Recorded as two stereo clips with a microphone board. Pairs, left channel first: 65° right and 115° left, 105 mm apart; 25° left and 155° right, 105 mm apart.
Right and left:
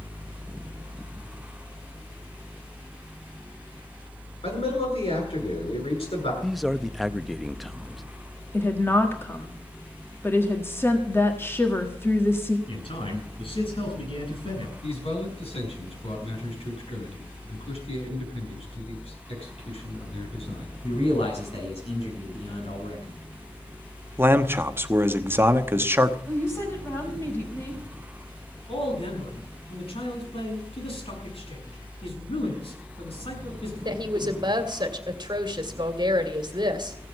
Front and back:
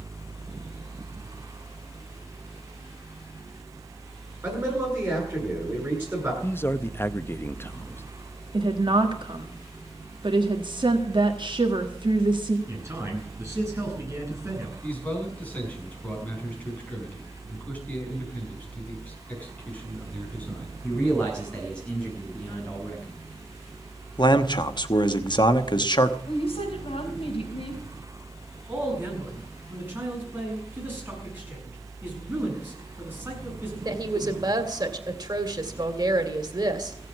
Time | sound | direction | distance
4.4 | a man speaking | 85° right | 9 m
6.4 | a man speaking | 25° left | 0.5 m
8.5 | a woman speaking | 130° right | 1.6 m
12.7 | a man speaking | 95° right | 8 m
14.8 | a man speaking | 55° right | 5.5 m
20.8 | a man speaking | 60° right | 7.5 m
24.2 | a man speaking | 50° left | 1.1 m
26.3 | a woman speaking | 5° right | 4.5 m
28.7 | a man speaking | 85° right | 7 m
33.9 | a woman speaking | 155° left | 2.0 m